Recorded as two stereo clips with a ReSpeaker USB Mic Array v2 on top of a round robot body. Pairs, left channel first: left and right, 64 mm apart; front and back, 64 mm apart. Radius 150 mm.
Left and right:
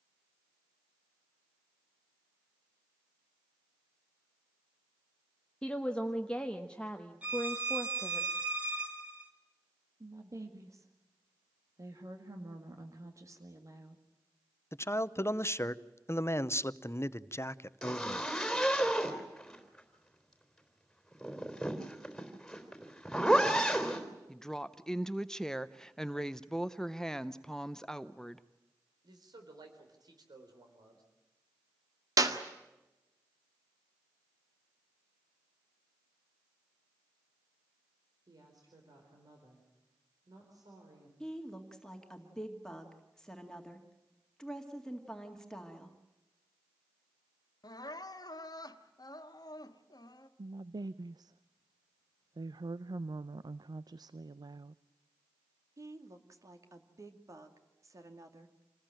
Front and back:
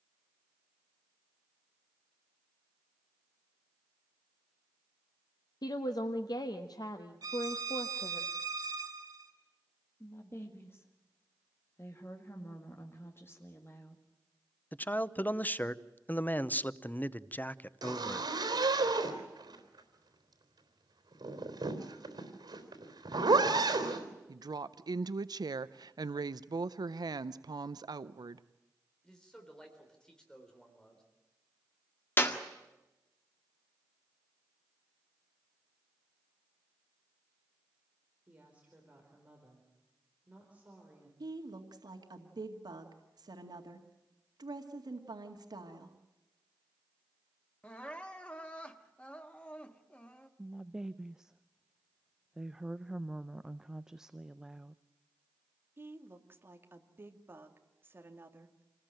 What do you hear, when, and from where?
5.6 s a woman speaking: 15° left, 1.2 m
7.2 s a violin: 160° right, 2.5 m
10.0 s a woman speaking: 55° right, 2 m
14.7 s a man speaking: 55° left, 0.9 m
17.8 s a zipper: 175° left, 4 m
24.3 s a woman speaking: 170° left, 0.6 m
29.0 s a man speaking: 80° right, 4 m
32.2 s a clap: 60° right, 2 m
38.3 s a woman speaking: 110° right, 5 m
41.2 s a woman speaking: 170° left, 2 m
47.6 s crying: 70° left, 1.2 m
50.4 s a woman speaking: 100° right, 0.6 m
55.8 s a woman speaking: 125° right, 2.5 m